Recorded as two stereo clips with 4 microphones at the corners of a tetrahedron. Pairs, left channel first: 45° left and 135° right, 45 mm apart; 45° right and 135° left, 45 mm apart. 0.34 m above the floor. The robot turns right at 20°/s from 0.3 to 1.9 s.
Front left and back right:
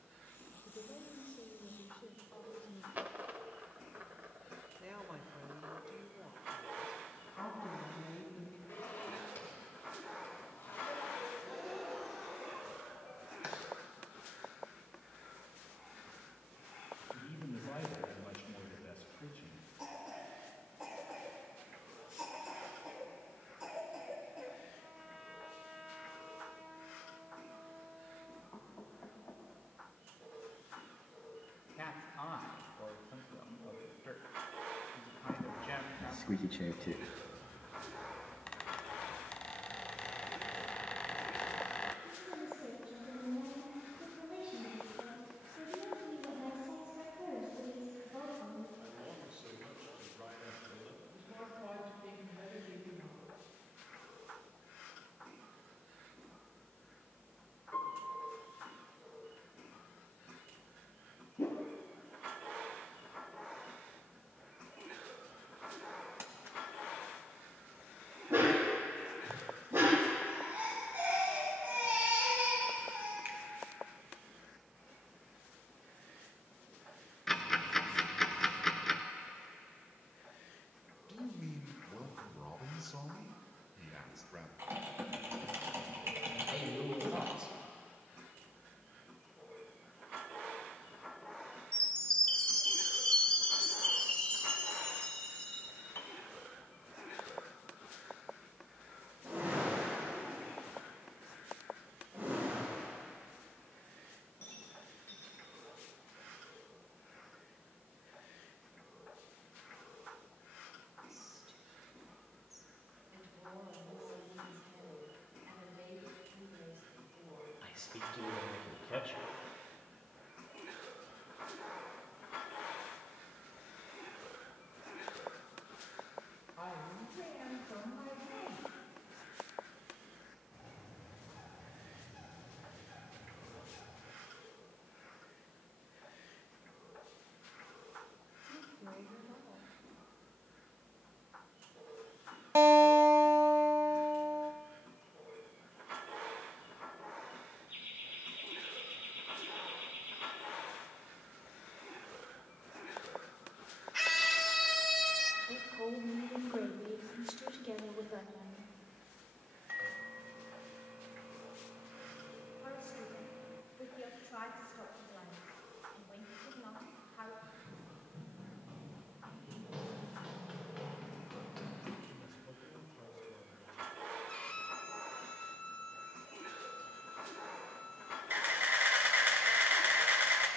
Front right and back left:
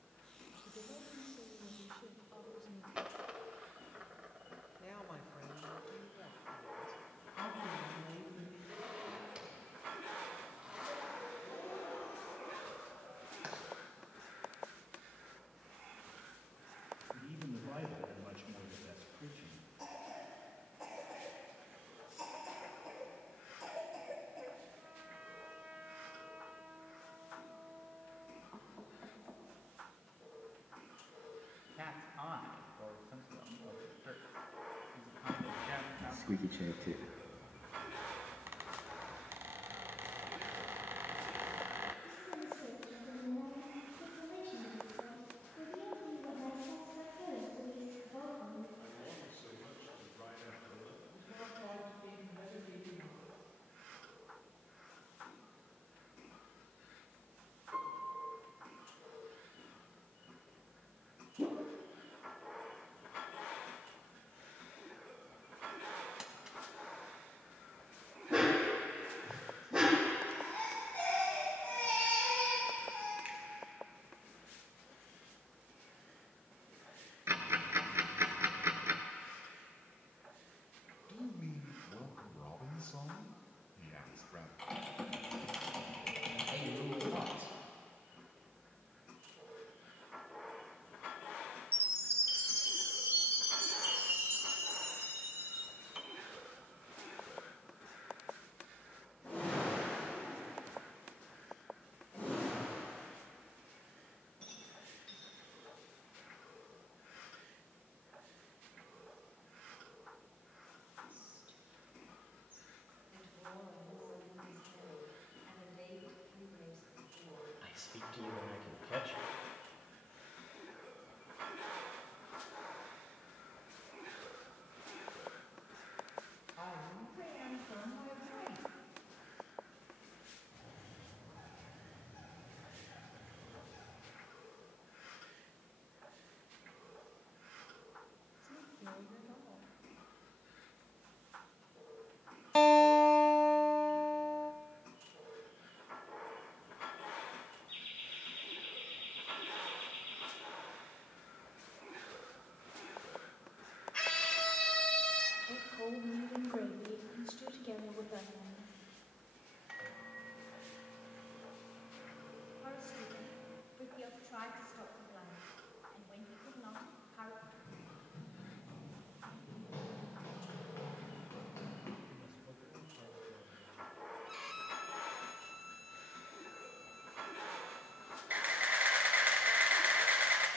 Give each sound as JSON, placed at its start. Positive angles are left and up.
{"t": 0.7, "sound": "a woman speaking", "azimuth_deg": 5, "distance_m": 1.1}
{"t": 3.0, "sound": "a dropped coin", "azimuth_deg": -165, "distance_m": 0.6}
{"t": 4.8, "sound": "a woman speaking", "azimuth_deg": -85, "distance_m": 1.0}
{"t": 7.4, "sound": "a woman speaking", "azimuth_deg": 15, "distance_m": 4.5}
{"t": 8.7, "sound": "a zipper", "azimuth_deg": 65, "distance_m": 4.5}
{"t": 11.2, "sound": "a gasp", "azimuth_deg": -45, "distance_m": 1.8}
{"t": 13.4, "sound": "writing", "azimuth_deg": 180, "distance_m": 1.6}
{"t": 17.1, "sound": "a man speaking", "azimuth_deg": 90, "distance_m": 2.5}
{"t": 19.8, "sound": "a cough", "azimuth_deg": -165, "distance_m": 1.5}
{"t": 24.8, "sound": "a trumpet", "azimuth_deg": 165, "distance_m": 1.2}
{"t": 28.5, "sound": "knocking", "azimuth_deg": 45, "distance_m": 2.5}
{"t": 31.8, "sound": "a man speaking", "azimuth_deg": 85, "distance_m": 1.3}
{"t": 35.3, "sound": "a squeak", "azimuth_deg": 110, "distance_m": 0.6}
{"t": 42.0, "sound": "a woman speaking", "azimuth_deg": -75, "distance_m": 3.5}
{"t": 48.8, "sound": "a man speaking", "azimuth_deg": -80, "distance_m": 3.0}
{"t": 51.1, "sound": "a woman speaking", "azimuth_deg": -75, "distance_m": 6.0}
{"t": 57.7, "sound": "a piano", "azimuth_deg": 70, "distance_m": 4.0}
{"t": 61.4, "sound": "a whoosh", "azimuth_deg": 60, "distance_m": 1.6}
{"t": 66.2, "sound": "crumpling", "azimuth_deg": -150, "distance_m": 1.2}
{"t": 68.3, "sound": "a dog barking", "azimuth_deg": -150, "distance_m": 4.5}
{"t": 70.3, "sound": "a baby crying", "azimuth_deg": -95, "distance_m": 5.5}
{"t": 73.2, "sound": "a finger snap", "azimuth_deg": -165, "distance_m": 1.5}
{"t": 77.3, "sound": "ticking", "azimuth_deg": 125, "distance_m": 0.8}
{"t": 81.1, "sound": "a man speaking", "azimuth_deg": -55, "distance_m": 1.2}
{"t": 84.6, "sound": "typing on a keyboard", "azimuth_deg": -120, "distance_m": 1.3}
{"t": 86.3, "sound": "a man speaking", "azimuth_deg": 165, "distance_m": 1.9}
{"t": 91.7, "sound": "a chime", "azimuth_deg": 110, "distance_m": 1.5}
{"t": 96.0, "sound": "a piano", "azimuth_deg": 60, "distance_m": 0.8}
{"t": 99.2, "sound": "a whoosh", "azimuth_deg": -95, "distance_m": 5.0}
{"t": 104.4, "sound": "a rattle", "azimuth_deg": 25, "distance_m": 3.5}
{"t": 111.1, "sound": "whispering", "azimuth_deg": 145, "distance_m": 1.4}
{"t": 113.1, "sound": "a woman speaking", "azimuth_deg": -115, "distance_m": 3.5}
{"t": 117.6, "sound": "a man speaking", "azimuth_deg": 55, "distance_m": 1.1}
{"t": 126.6, "sound": "a woman speaking", "azimuth_deg": -15, "distance_m": 1.4}
{"t": 130.5, "sound": "a bird", "azimuth_deg": -40, "distance_m": 6.0}
{"t": 138.3, "sound": "a woman speaking", "azimuth_deg": -130, "distance_m": 1.0}
{"t": 142.6, "sound": "a guitar", "azimuth_deg": -120, "distance_m": 0.5}
{"t": 147.7, "sound": "laughter", "azimuth_deg": -100, "distance_m": 4.5}
{"t": 153.9, "sound": "a scream", "azimuth_deg": -55, "distance_m": 1.1}
{"t": 155.4, "sound": "a woman speaking", "azimuth_deg": -70, "distance_m": 1.0}
{"t": 159.7, "sound": "a microwave", "azimuth_deg": -150, "distance_m": 1.1}
{"t": 162.6, "sound": "a woman speaking", "azimuth_deg": 10, "distance_m": 1.9}
{"t": 167.4, "sound": "running footsteps", "azimuth_deg": -95, "distance_m": 3.5}
{"t": 172.1, "sound": "a man speaking", "azimuth_deg": 135, "distance_m": 1.5}
{"t": 174.3, "sound": "a violin", "azimuth_deg": 55, "distance_m": 0.6}
{"t": 178.3, "sound": "a camera shutter", "azimuth_deg": 180, "distance_m": 1.0}